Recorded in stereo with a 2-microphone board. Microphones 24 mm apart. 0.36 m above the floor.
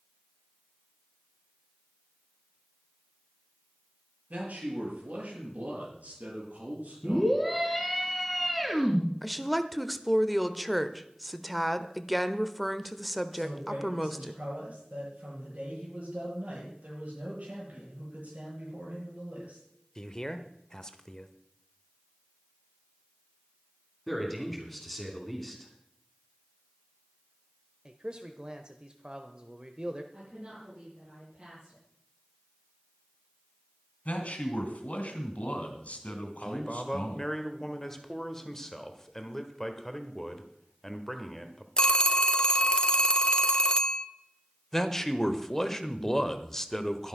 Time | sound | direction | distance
4.3 | a man speaking | 80° right | 6 m
7.0 | a scream | centre (ahead or behind) | 3.5 m
9.2 | a woman speaking | centre (ahead or behind) | 0.9 m
13.3 | a man speaking | 65° right (ahead or behind) | 9 m
19.9 | a man speaking | 25° left (ahead or behind) | 1.0 m
24.1 | a man speaking | 5° left (ahead or behind) | 3 m
27.9 | a man speaking | 35° right (ahead or behind) | 1.0 m
30.1 | a woman speaking | 30° right (ahead or behind) | 6.5 m
34.0 | a man speaking | 65° left (ahead or behind) | 2.5 m
36.4 | a man speaking | 15° left (ahead or behind) | 1.5 m
41.8 | a phone ringing | 40° left (ahead or behind) | 0.7 m
44.7 | a man speaking | 15° left (ahead or behind) | 1.1 m